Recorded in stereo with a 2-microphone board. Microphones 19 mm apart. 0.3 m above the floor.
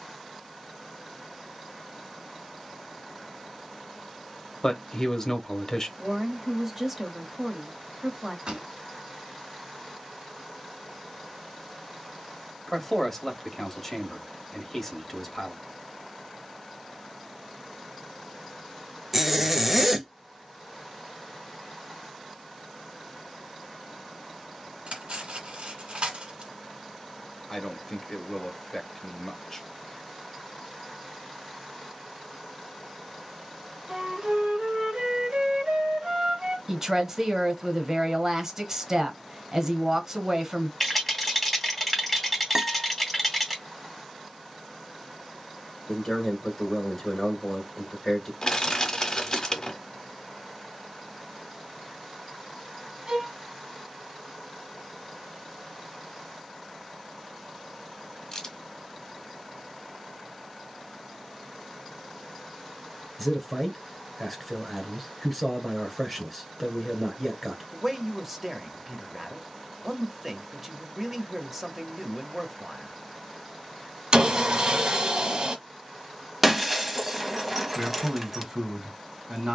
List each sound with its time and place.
4.6 s a man speaking: 30° left (ahead or behind), 0.9 m
6.0 s a woman speaking: 15° right (ahead or behind), 1.2 m
8.5 s a pop: 55° right (ahead or behind), 1.6 m
12.7 s a man speaking: 15° left (ahead or behind), 1.4 m
19.1 s a zipper: 10° right (ahead or behind), 0.6 m
24.9 s cutlery clinking: 70° right (ahead or behind), 2 m
27.5 s a man speaking: 20° left (ahead or behind), 1.0 m
33.9 s a flute: 40° right (ahead or behind), 1.9 m
36.7 s a woman speaking: 25° right (ahead or behind), 1.2 m
40.8 s a rattle: 5° left (ahead or behind), 2.0 m
42.5 s a guitar: 30° right (ahead or behind), 0.8 m
45.9 s a man speaking: 20° left (ahead or behind), 1.5 m
48.4 s crushing: 30° left (ahead or behind), 1.6 m
53.1 s a violin: 35° right (ahead or behind), 1.2 m
58.3 s a crack: 35° left (ahead or behind), 1.9 m
63.2 s a man speaking: 5° left (ahead or behind), 1.5 m
67.7 s a man speaking: 15° right (ahead or behind), 1.0 m
74.1 s sawing: 45° right (ahead or behind), 1.1 m
76.4 s breaking glass: 10° right (ahead or behind), 0.7 m
77.8 s a man speaking: 25° right (ahead or behind), 1.9 m